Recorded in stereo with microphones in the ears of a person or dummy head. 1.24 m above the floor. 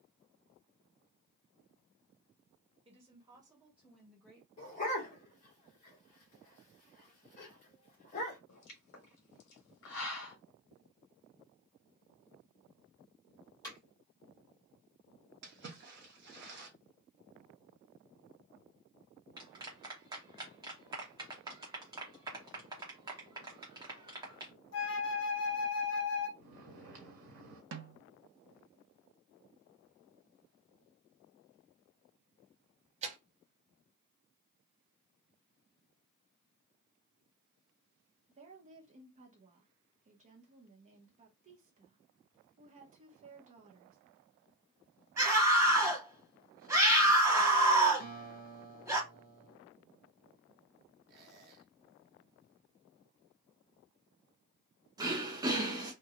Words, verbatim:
It is impossible to win the great... There lived in Padua a gentleman named Baptista, who had two fair daughters.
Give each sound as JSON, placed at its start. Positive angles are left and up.
{"t": 2.9, "sound": "a woman speaking", "side_deg": -25, "distance_m": 1.1}
{"t": 4.6, "sound": "a dog barking", "side_deg": 45, "distance_m": 1.3}
{"t": 8.5, "sound": "a pop", "side_deg": 75, "distance_m": 1.2}
{"t": 13.6, "sound": "hammering", "side_deg": 25, "distance_m": 1.4}
{"t": 15.4, "sound": "a splash", "side_deg": -50, "distance_m": 0.8}
{"t": 19.4, "sound": "a clap", "side_deg": -15, "distance_m": 0.9}
{"t": 24.7, "sound": "a flute", "side_deg": 70, "distance_m": 0.7}
{"t": 26.4, "sound": "snoring", "side_deg": -50, "distance_m": 1.7}
{"t": 27.7, "sound": "a snare drum", "side_deg": -70, "distance_m": 0.7}
{"t": 33.0, "sound": "tearing paper", "side_deg": -40, "distance_m": 0.7}
{"t": 38.3, "sound": "a woman speaking", "side_deg": -30, "distance_m": 0.9}
{"t": 45.2, "sound": "a scream", "side_deg": -10, "distance_m": 1.2}
{"t": 48.0, "sound": "a guitar", "side_deg": 45, "distance_m": 0.7}
{"t": 51.1, "sound": "a squeak", "side_deg": -60, "distance_m": 0.7}
{"t": 55.0, "sound": "throat clearing", "side_deg": -10, "distance_m": 0.6}